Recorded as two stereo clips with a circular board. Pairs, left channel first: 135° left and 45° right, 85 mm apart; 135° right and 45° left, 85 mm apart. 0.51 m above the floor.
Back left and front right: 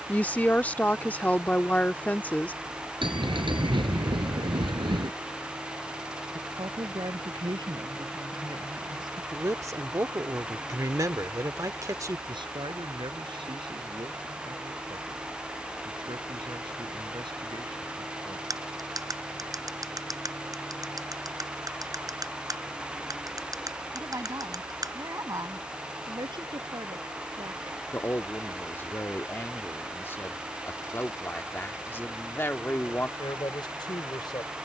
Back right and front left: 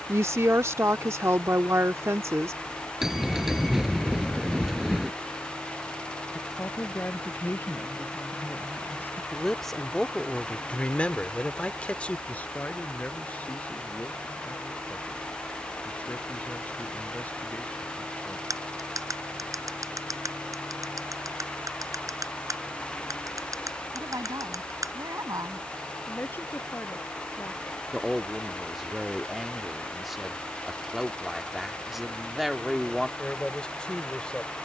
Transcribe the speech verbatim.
You see, our stock is held by wire fences. It's also gratification of listening to it now. The lips and vocal organs. And remember that if I catch you... The starting nervous speakers working as expected. The search results to investigation report. What have I done? Where am I? The merchant reported. Yes. The old woman was very angry and said, "A cloak like that is a very wonderful..." There is two receptions.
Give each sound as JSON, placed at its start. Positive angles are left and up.
{"t": 0.1, "sound": "a woman speaking", "azimuth_deg": 75}
{"t": 3.0, "sound": "a bell", "azimuth_deg": -40}
{"t": 6.3, "sound": "a woman speaking", "azimuth_deg": -70}
{"t": 9.3, "sound": "a man speaking", "azimuth_deg": -50}
{"t": 10.7, "sound": "a man speaking", "azimuth_deg": -65}
{"t": 12.3, "sound": "a man speaking", "azimuth_deg": -65}
{"t": 18.5, "sound": "cutlery clinking", "azimuth_deg": 0}
{"t": 23.9, "sound": "a woman speaking", "azimuth_deg": 0}
{"t": 26.1, "sound": "a woman speaking", "azimuth_deg": -70}
{"t": 27.9, "sound": "a man speaking", "azimuth_deg": 130}
{"t": 33.2, "sound": "a man speaking", "azimuth_deg": 150}